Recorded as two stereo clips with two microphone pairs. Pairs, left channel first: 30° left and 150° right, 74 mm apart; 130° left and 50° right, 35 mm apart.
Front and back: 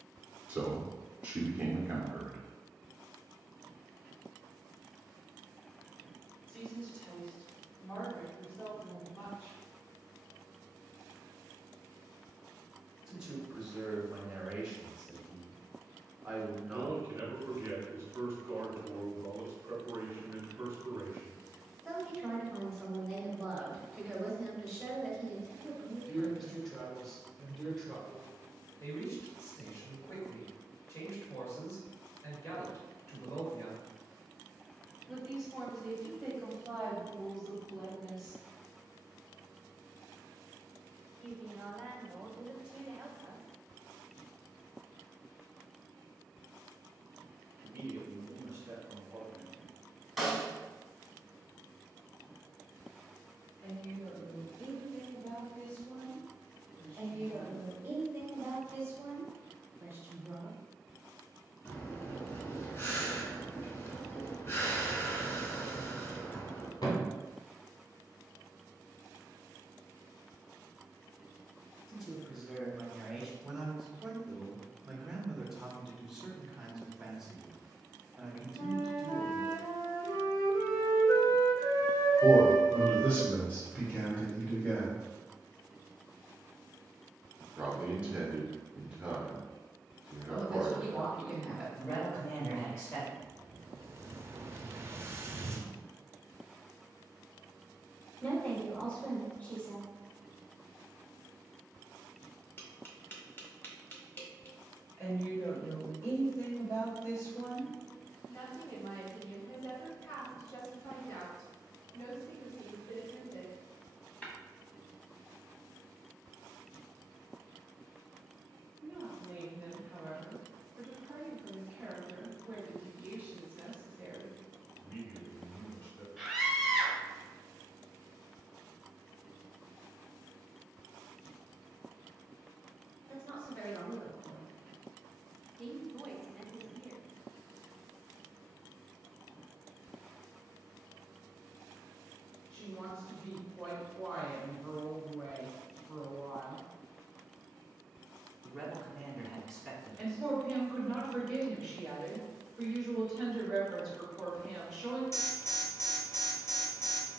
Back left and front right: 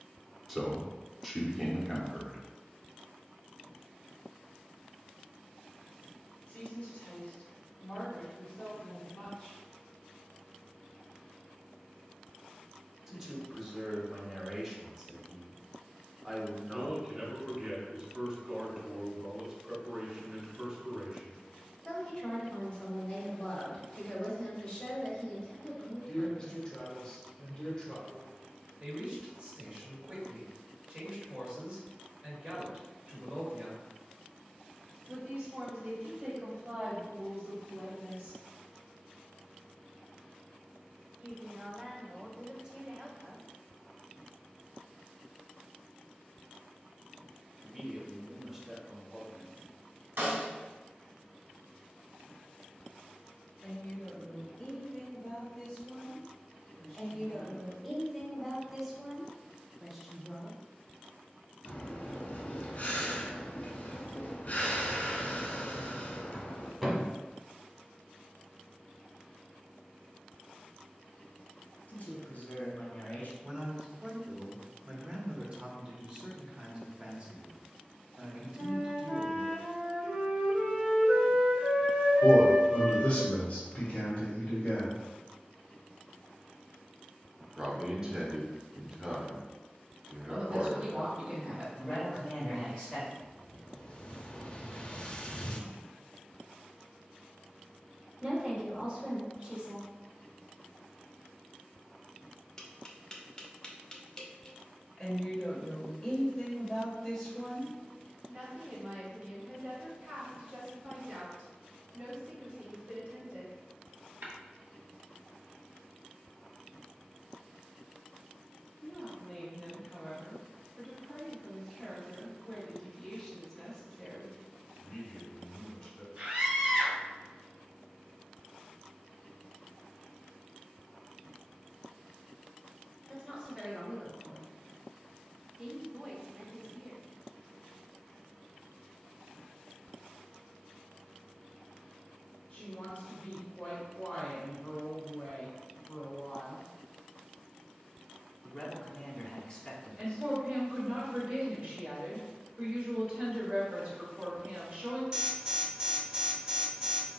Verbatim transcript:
So she became a cowherd. Season's taste, Margaret herself knows much. To preserve my narration, said he, I would not. No one can ever forget his first garden tour with all its preparation and perspiration. So he tried to find someone they had loved to go with him to show that he intended to move. Dear Mister Travis and dear Trotwood. They reached the station quickly, changed horses, and galloped to Bologna. With these forms, they think they comply with the rules of politeness. You've been our landlord, we look to you to help us. Immediately, the woman stepped on the pavement. And you don't know anything about this one? And you don't know anything about this one? Questioned Rob. To preserve my narration. When I was quite little, my grandmother taught me to do certain kinds of fancy work, and I continued to do it. Boy, under this mess, began to eat again. He probably intended, in time, to have well, if that's what you want, you can have it. The rebel commander had expected. No, thank you. I'll swim, she said. And you don't know anything about this one? Nothing, in my opinion, has ever passed to justify doubt. No secrecy has been attempted. Do not blame him, however, for departing from his character where the deviation is necessary. Immediately, the woman stepped. That's not so very long ago, Cora. Dane's voice met his ear. She wants to be quite quiet in her old way for a while. The rebel commander had expected this. And poor Pam could not forget him, she added, her usual tender reverence for poor Pam, showing...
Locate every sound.
0.5 s a man speaking: 125° right, 0.7 m
6.5 s a woman speaking: 100° left, 1.7 m
7.8 s a woman speaking: 75° left, 1.9 m
13.1 s a man speaking: 80° right, 1.3 m
16.7 s a man speaking: 110° right, 1.3 m
21.9 s a woman speaking: 115° left, 1.5 m
26.1 s a man speaking: 110° left, 1.2 m
28.8 s a man speaking: straight ahead, 1.7 m
35.1 s a woman speaking: 55° right, 1.6 m
41.2 s a woman speaking: 80° right, 1.5 m
47.6 s a man speaking: 130° right, 1.0 m
50.2 s a snare drum: 60° right, 1.3 m
53.6 s a woman speaking: 50° left, 1.2 m
56.9 s a woman speaking: 135° right, 1.1 m
61.6 s breathing: 85° left, 0.9 m
66.8 s a thud: 40° left, 1.1 m
71.9 s a man speaking: 120° left, 1.5 m
73.4 s a man speaking: 70° right, 1.0 m
78.6 s a flute: 5° left, 1.3 m
82.2 s a man speaking: 90° left, 1.6 m
87.4 s a man speaking: 85° right, 0.8 m
90.3 s a woman speaking: 75° right, 1.2 m
91.8 s a man speaking: 35° left, 1.7 m
93.2 s an explosion: 175° left, 0.6 m
98.2 s a woman speaking: 25° right, 1.6 m
102.6 s tapping: 75° left, 0.7 m
105.0 s a woman speaking: 55° left, 1.8 m
108.3 s a woman speaking: 5° right, 1.9 m
114.2 s tapping: 40° right, 1.0 m
118.8 s a woman speaking: 175° right, 1.3 m
124.8 s a man speaking: 75° left, 1.5 m
126.2 s a scream: 50° right, 1.6 m
133.1 s a woman speaking: 5° left, 1.6 m
135.6 s a woman speaking: 55° right, 0.8 m
142.5 s a woman speaking: 100° left, 1.6 m
148.4 s a man speaking: 100° left, 0.9 m
150.0 s a woman speaking: 50° right, 1.5 m
155.1 s an alarm: 10° left, 1.0 m